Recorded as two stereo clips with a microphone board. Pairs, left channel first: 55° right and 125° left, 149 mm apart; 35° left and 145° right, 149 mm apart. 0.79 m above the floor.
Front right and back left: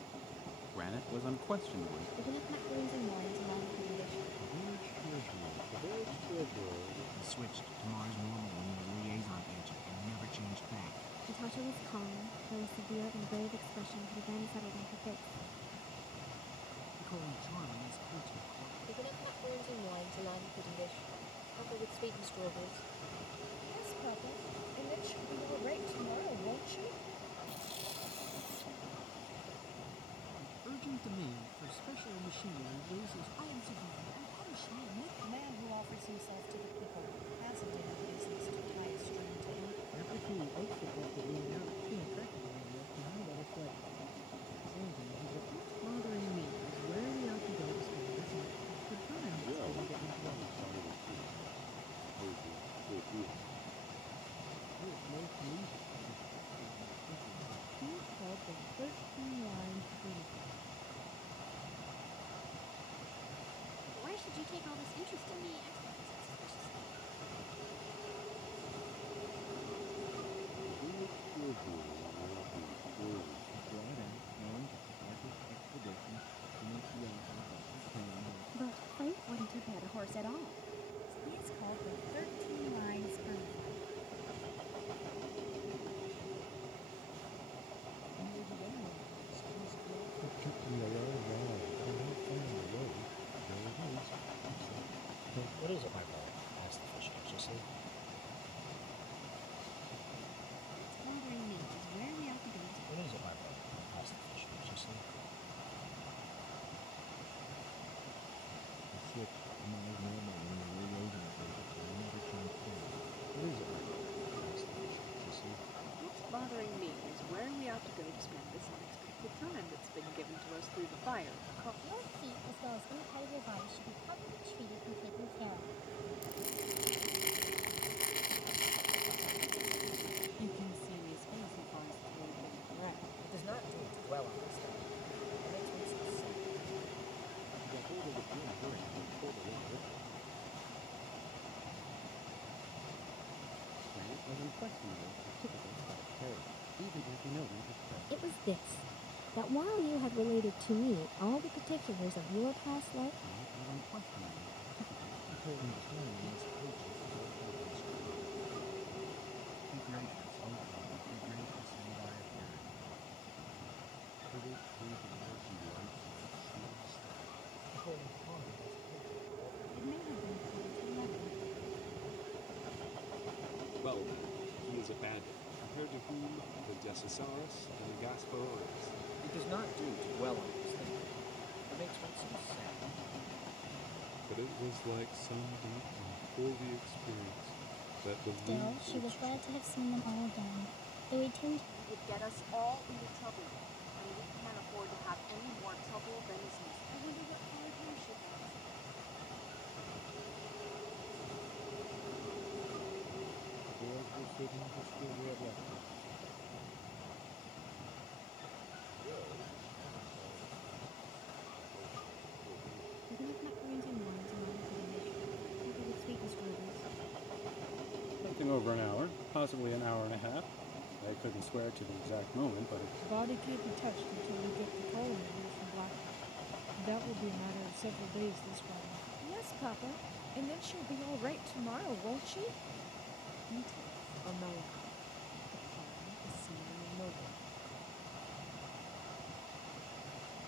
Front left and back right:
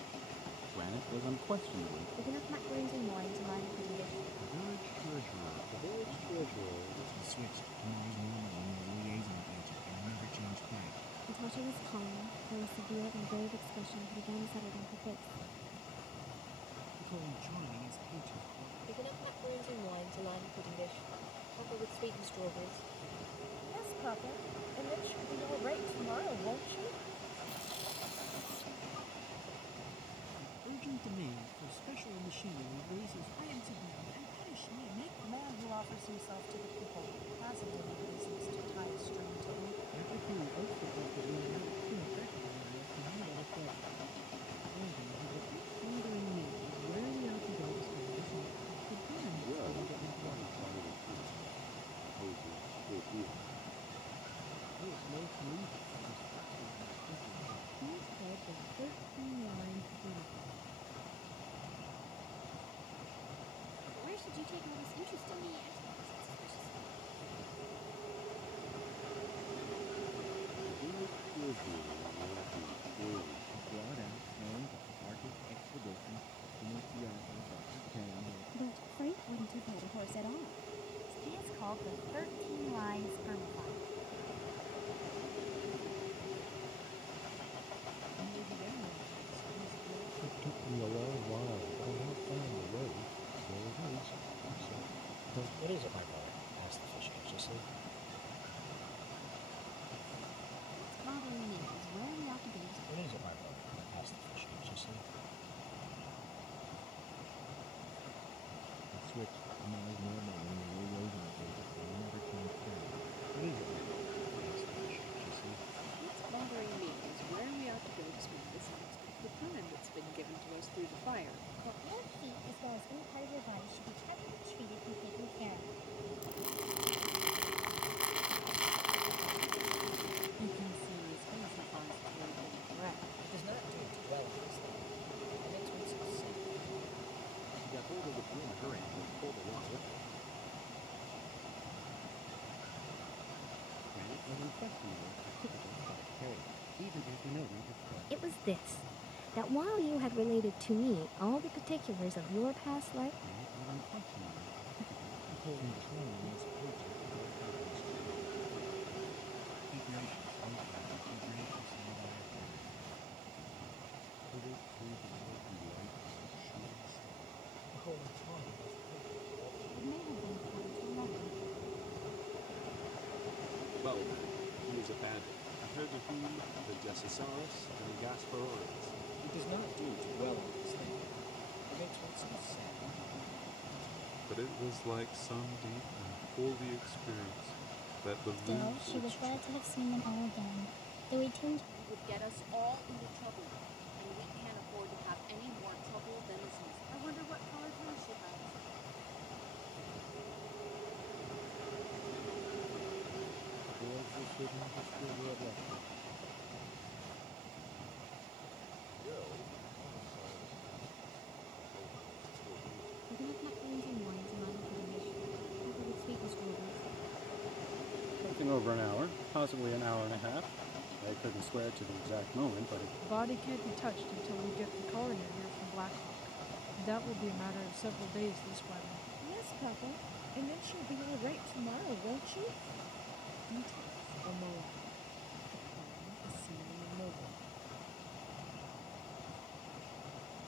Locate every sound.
0.8 s a man speaking: 145° right
2.2 s a woman speaking: 80° right
4.4 s a man speaking: 50° right
5.7 s a man speaking: 70° left
7.2 s a man speaking: 140° right
11.3 s a woman speaking: 135° right
17.0 s a man speaking: 115° right
18.9 s a woman speaking: 10° right
23.6 s a woman speaking: 40° right
27.5 s tearing paper: 80° left
30.4 s a man speaking: 110° right
33.4 s a woman speaking: 115° right
35.2 s a woman speaking: 155° left
39.9 s a man speaking: 125° right
45.5 s a woman speaking: 145° right
49.3 s a man speaking: 170° left
54.8 s a man speaking: 85° right
57.8 s a woman speaking: 155° right
63.9 s a woman speaking: 150° right
70.7 s a man speaking: 35° right
73.5 s a man speaking: 55° right
78.5 s a woman speaking: 25° left
81.2 s a woman speaking: 65° right
88.2 s a woman speaking: 105° right
90.2 s a man speaking: 50° right
95.6 s a man speaking: 100° right
100.8 s a woman speaking: 80° right
102.9 s a man speaking: 10° right
108.9 s a man speaking: 25° right
113.3 s a man speaking: 120° right
116.0 s a woman speaking: 155° right
121.8 s a woman speaking: straight behind
126.2 s crumpling: 65° right
130.4 s a woman speaking: 90° right
133.2 s a man speaking: 130° right
137.6 s a man speaking: 105° left
143.9 s a man speaking: 170° right
148.1 s a woman speaking: 45° right
153.2 s a man speaking: 115° right
155.3 s a man speaking: 170° left
159.7 s a man speaking: 165° right
164.3 s a man speaking: 120° right
167.7 s a man speaking: 10° right
169.7 s a woman speaking: 20° right
173.8 s a man speaking: 95° right
179.2 s a man speaking: 20° left
184.3 s a man speaking: 125° left
188.4 s a woman speaking: 10° right
191.7 s a woman speaking: 125° right
196.9 s a woman speaking: 35° right
203.7 s a man speaking: 100° right
208.9 s a man speaking: 155° left
213.1 s a woman speaking: 165° left
218.2 s a man speaking: 95° right
223.0 s a woman speaking: 120° left
229.2 s a woman speaking: 150° right
233.5 s a woman speaking: 125° right